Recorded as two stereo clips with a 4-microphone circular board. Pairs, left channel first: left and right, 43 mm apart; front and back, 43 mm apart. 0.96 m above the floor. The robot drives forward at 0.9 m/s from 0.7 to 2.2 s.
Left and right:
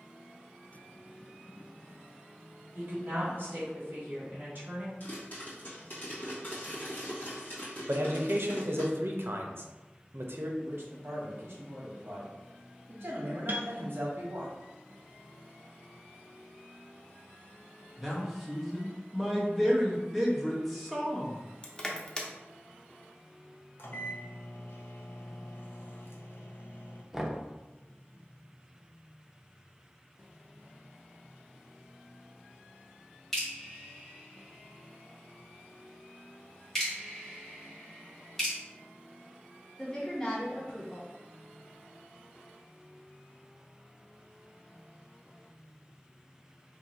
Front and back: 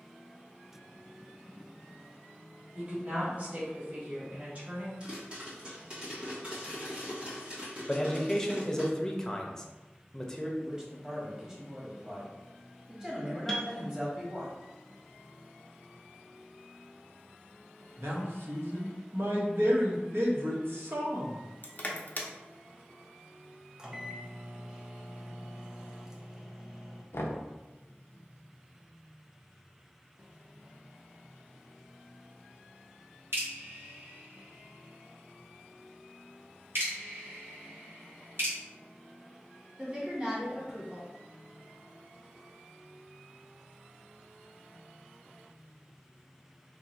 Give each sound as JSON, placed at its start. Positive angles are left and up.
{"t": 2.8, "sound": "a woman speaking", "azimuth_deg": -125, "distance_m": 1.5}
{"t": 5.0, "sound": "a pop", "azimuth_deg": 120, "distance_m": 1.4}
{"t": 7.9, "sound": "a man speaking", "azimuth_deg": -75, "distance_m": 0.6}
{"t": 10.6, "sound": "a man speaking", "azimuth_deg": -115, "distance_m": 1.1}
{"t": 13.5, "sound": "a piano", "azimuth_deg": -80, "distance_m": 0.6}
{"t": 18.0, "sound": "a man speaking", "azimuth_deg": 180, "distance_m": 1.0}
{"t": 21.6, "sound": "crushing", "azimuth_deg": 25, "distance_m": 0.6}
{"t": 23.8, "sound": "a microwave", "azimuth_deg": 105, "distance_m": 0.6}
{"t": 27.1, "sound": "knocking", "azimuth_deg": -5, "distance_m": 0.5}
{"t": 33.3, "sound": "dripping", "azimuth_deg": 170, "distance_m": 1.8}
{"t": 39.8, "sound": "a woman speaking", "azimuth_deg": 135, "distance_m": 0.7}